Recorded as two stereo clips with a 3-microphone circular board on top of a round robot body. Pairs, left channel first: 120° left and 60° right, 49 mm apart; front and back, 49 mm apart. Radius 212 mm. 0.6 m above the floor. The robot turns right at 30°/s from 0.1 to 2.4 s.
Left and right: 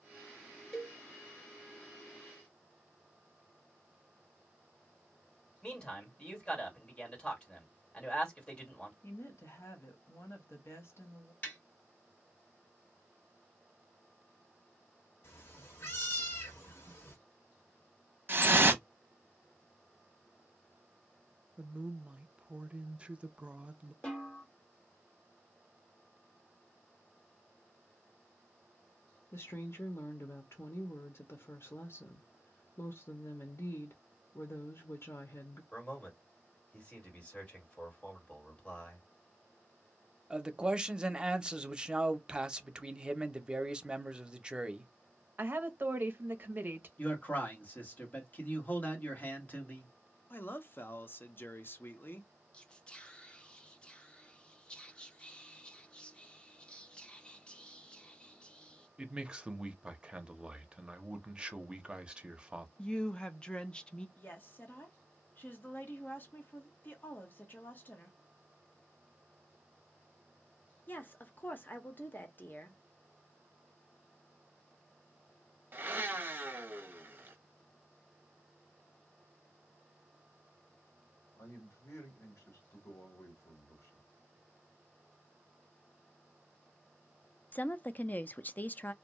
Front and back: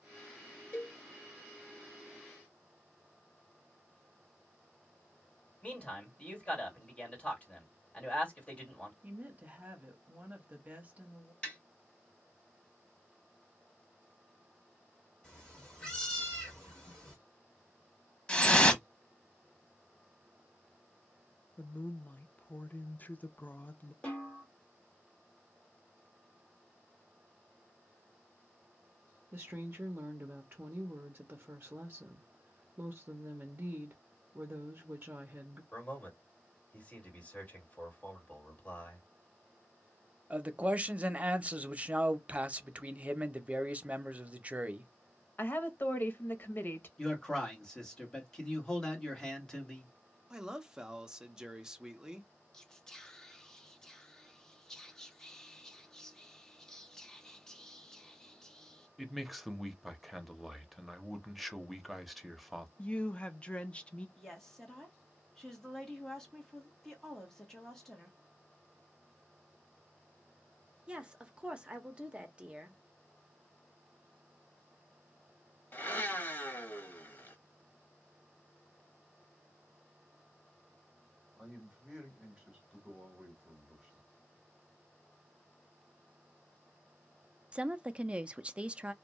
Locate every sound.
0.7 s a cowbell: 50° left, 1.5 m; by 1.0 s 55° left, 1.5 m
5.6 s a man speaking: 60° left, 2 m
9.0 s a woman speaking: 130° left, 1.2 m
11.4 s tapping: 65° left, 1.7 m
15.2 s a cat meowing: 75° left, 1.5 m
18.3 s dripping: 60° right, 0.9 m
21.6 s a woman speaking: 10° right, 0.7 m
24.0 s a snare drum: 60° left, 1.8 m
29.3 s a woman speaking: 130° left, 0.8 m
35.7 s a man speaking: 55° left, 2.0 m
40.3 s a man speaking: 125° right, 0.8 m
45.4 s a woman speaking: 30° right, 1.0 m
47.0 s a man speaking: 75° left, 1.7 m
50.3 s a man speaking: 110° left, 0.9 m
52.5 s whispering: 70° left, 0.9 m
59.0 s a man speaking: 90° right, 0.9 m
62.8 s a woman speaking: 55° left, 0.7 m
64.2 s a woman speaking: 80° left, 1.2 m
70.9 s a woman speaking: 125° left, 1.0 m
75.7 s a blender: 25° right, 1.1 m
81.4 s a man speaking: 95° left, 1.6 m
87.5 s a woman speaking: 130° left, 0.6 m